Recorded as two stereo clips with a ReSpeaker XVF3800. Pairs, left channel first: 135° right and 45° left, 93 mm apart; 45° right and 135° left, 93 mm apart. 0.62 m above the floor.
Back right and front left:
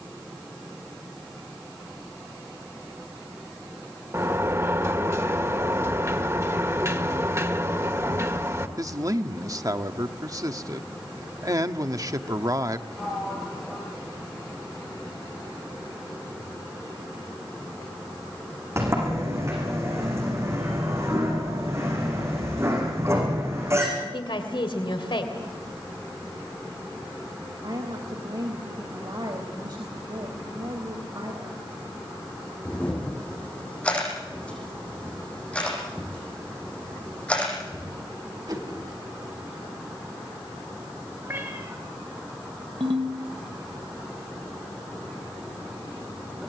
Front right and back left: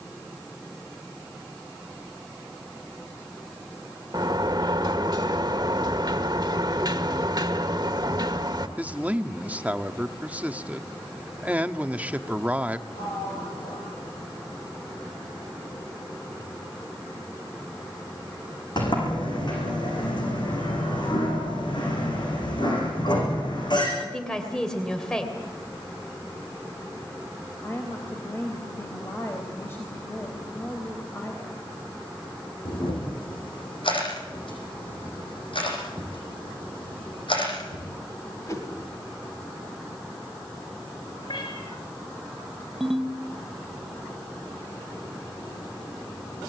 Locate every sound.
4.1 s a sliding door: 100° left, 1.4 m
8.8 s a man speaking: 70° left, 1.0 m
12.9 s a sliding door: 45° right, 9.5 m
18.8 s a sliding door: 15° right, 8.5 m
24.0 s a woman speaking: 125° right, 3 m
27.6 s a woman speaking: 15° left, 3.5 m
32.6 s a camera shutter: 60° right, 8.5 m
38.5 s a whoosh: 5° left, 2.5 m
41.2 s a cat meowing: 15° right, 3.5 m
42.8 s a ringtone: 50° left, 3 m